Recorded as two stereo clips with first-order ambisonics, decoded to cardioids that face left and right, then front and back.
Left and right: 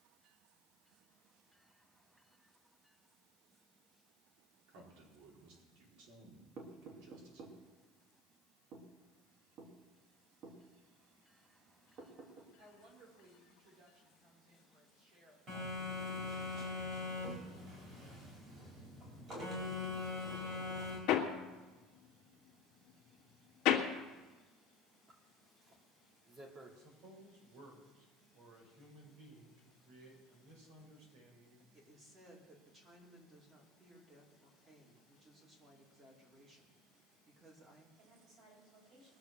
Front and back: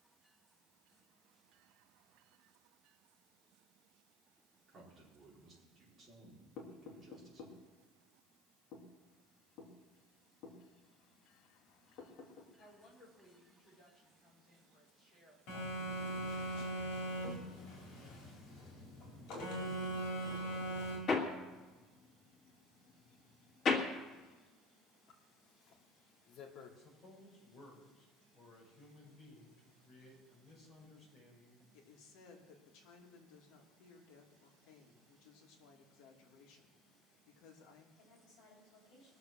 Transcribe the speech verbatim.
Carpeted wood was the Duke's own, will do justice. How wonderfully the introduction comes in for its share. Zipper. Suppose words or a human being to create a misunderstanding. It is said that the Chinaman does not fear death or pain, which is a slight exaggeration, because I... It emphasizes location.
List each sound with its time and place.
4.7 s a man speaking: 105° right, 4.5 m
6.6 s knocking: 40° right, 2.5 m
12.6 s a woman speaking: 65° right, 5.5 m
15.5 s a phone buzzing: 30° right, 5 m
21.1 s hammering: 55° left, 1.7 m
25.1 s a zipper: 25° right, 1.7 m
26.8 s a man speaking: 65° right, 5.5 m
31.7 s a woman speaking: 20° right, 3 m
38.0 s a woman speaking: 45° right, 7 m